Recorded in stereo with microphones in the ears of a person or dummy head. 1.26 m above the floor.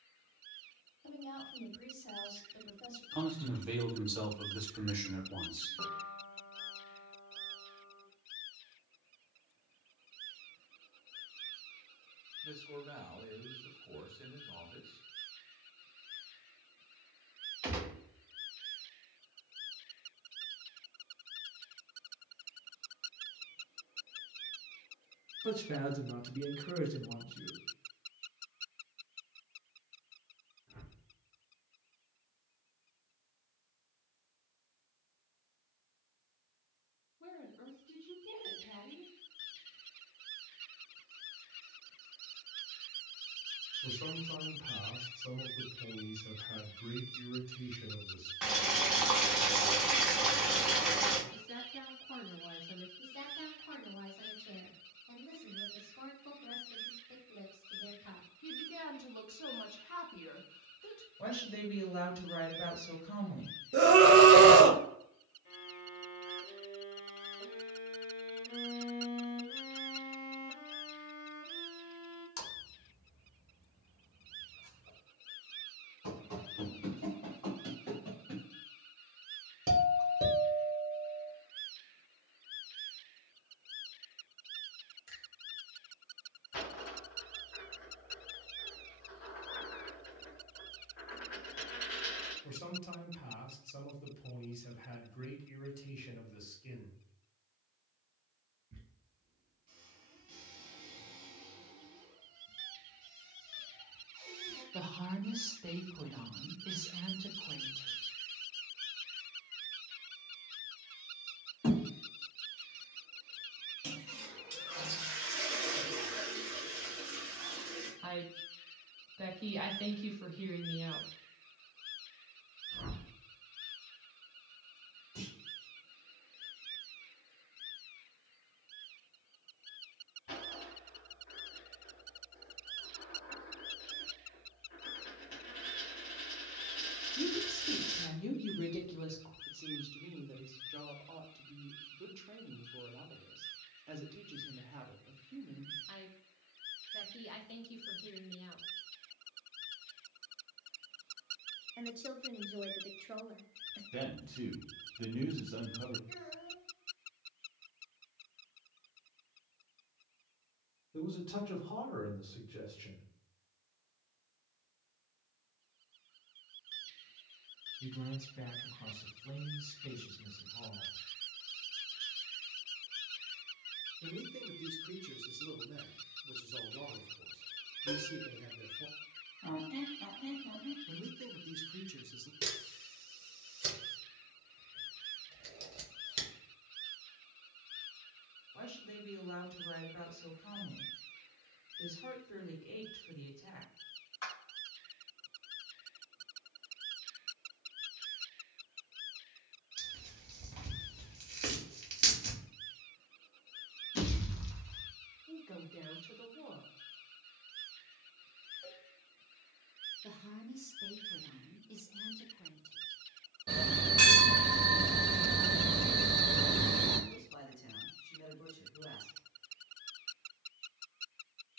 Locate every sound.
1.0 s a woman speaking: 45° left (ahead or behind), 1.2 m
3.1 s a man speaking: 10° right (ahead or behind), 0.8 m
5.8 s a piano: 75° left (ahead or behind), 0.6 m
12.4 s a man speaking: 20° right (ahead or behind), 0.6 m
17.6 s a gunshot: 10° right (ahead or behind), 0.6 m
25.4 s a man speaking: 50° right (ahead or behind), 0.9 m
30.7 s a whoosh: 10° right (ahead or behind), 0.8 m
37.2 s a woman speaking: 50° left (ahead or behind), 0.7 m
43.8 s a man speaking: 75° left (ahead or behind), 1.1 m
48.4 s boiling: 5° right (ahead or behind), 0.7 m
51.3 s a woman speaking: 45° left (ahead or behind), 1.2 m
53.0 s a woman speaking: 80° left, 0.9 m
58.4 s a woman speaking: 85° left, 0.7 m
61.2 s a woman speaking: 35° left (ahead or behind), 1.2 m
63.7 s a scream: 60° right (ahead or behind), 0.5 m
65.5 s a violin: 40° left (ahead or behind), 0.8 m
72.4 s a splash: 80° left, 0.8 m
76.0 s running footsteps: 40° left (ahead or behind), 1.8 m; by 78.5 s 5° right (ahead or behind), 1.5 m
79.7 s a doorbell: 20° right (ahead or behind), 1.0 m
85.1 s a finger snap: 70° left (ahead or behind), 0.9 m
86.5 s a dropped coin: 50° left (ahead or behind), 1.2 m
92.4 s a man speaking: 45° left (ahead or behind), 1.1 m
98.7 s a squeak: 30° right (ahead or behind), 1.6 m
104.7 s a woman speaking: 10° right (ahead or behind), 0.6 m
111.6 s a thud: 40° left (ahead or behind), 1.3 m
113.8 s a toilet flushing: 10° right (ahead or behind), 1.1 m
118.0 s a woman speaking: 5° right (ahead or behind), 1.1 m
122.7 s a whoosh: 30° left (ahead or behind), 0.9 m
125.2 s a clunk: 25° left (ahead or behind), 1.3 m
130.3 s a dropped coin: 50° left (ahead or behind), 1.6 m
137.2 s a woman speaking: 30° left (ahead or behind), 0.7 m
139.5 s a woman speaking: 35° right (ahead or behind), 0.6 m
145.9 s a woman speaking: 80° left, 0.6 m
151.8 s a woman speaking: 10° right (ahead or behind), 0.6 m
153.9 s a man speaking: 45° right (ahead or behind), 0.5 m
156.1 s a child speaking: 65° left (ahead or behind), 1.3 m
160.9 s a man speaking: 25° left (ahead or behind), 0.9 m
167.8 s a man speaking: 30° left (ahead or behind), 1.5 m
174.0 s a man speaking: 30° right (ahead or behind), 0.7 m
177.9 s a piano: 25° left (ahead or behind), 1.1 m
179.4 s a squeak: 45° left (ahead or behind), 1.7 m
180.9 s a man speaking: 70° right (ahead or behind), 0.7 m
182.4 s a camera shutter: 30° right (ahead or behind), 0.6 m
188.5 s a woman speaking: 60° left (ahead or behind), 1.1 m
194.2 s a clap: 40° left (ahead or behind), 1.1 m
199.8 s tearing paper: 35° right (ahead or behind), 0.9 m
203.9 s a pop: 65° left (ahead or behind), 0.6 m
205.3 s a woman speaking: 5° right (ahead or behind), 0.5 m
208.6 s a cowbell: 30° left (ahead or behind), 1.5 m
210.0 s a woman speaking: 15° left (ahead or behind), 0.5 m
213.5 s a bell: 25° right (ahead or behind), 0.5 m
217.1 s a man speaking: 75° left (ahead or behind), 1.0 m